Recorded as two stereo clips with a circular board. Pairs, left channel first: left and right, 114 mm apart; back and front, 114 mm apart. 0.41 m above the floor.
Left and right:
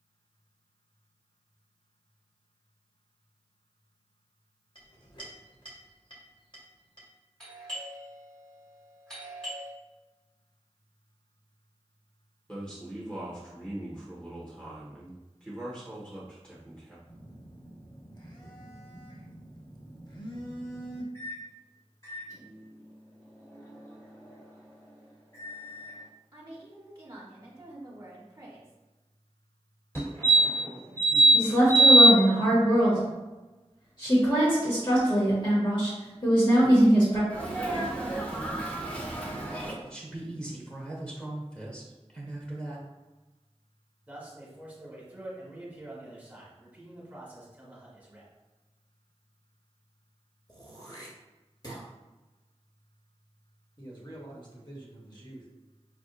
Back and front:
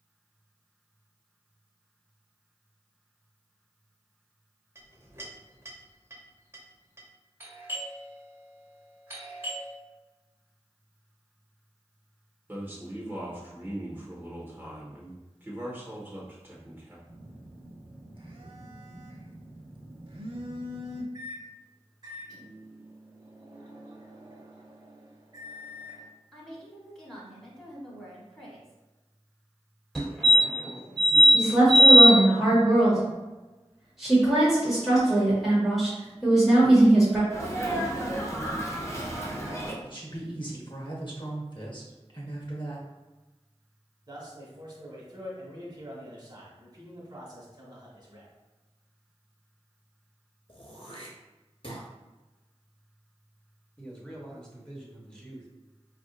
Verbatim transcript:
Let us leave off dreaming for a little time and give ourselves up to taking care. I may even begin on him and throw him a word of praise. He's left her alone in a hard world. She glanced distrustfully at Ambrosch, who was now eating his breakfast. It should be easy, for I have a strong fist. And after that... Thus, they force their way through it and reappear on the other side, repeating the process until the hut is red. He has realized the vision of his youth.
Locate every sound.
4.8 s a clink: 60° left, 0.9 m
7.4 s a doorbell: 15° left, 1.7 m
12.5 s a man speaking: 25° left, 1.1 m
17.1 s a phone buzzing: 40° left, 0.6 m
21.1 s a microwave: 35° left, 1.1 m
26.3 s a woman speaking: 105° right, 1.0 m
29.9 s a fire alarm: 100° left, 1.8 m
31.3 s a woman speaking: 85° left, 1.3 m
37.3 s a sneeze: 150° left, 0.8 m
39.8 s a woman speaking: 165° left, 1.1 m
44.1 s a man speaking: 20° right, 1.0 m
50.5 s throat clearing: 145° left, 1.0 m
53.8 s a man speaking: 100° left, 1.1 m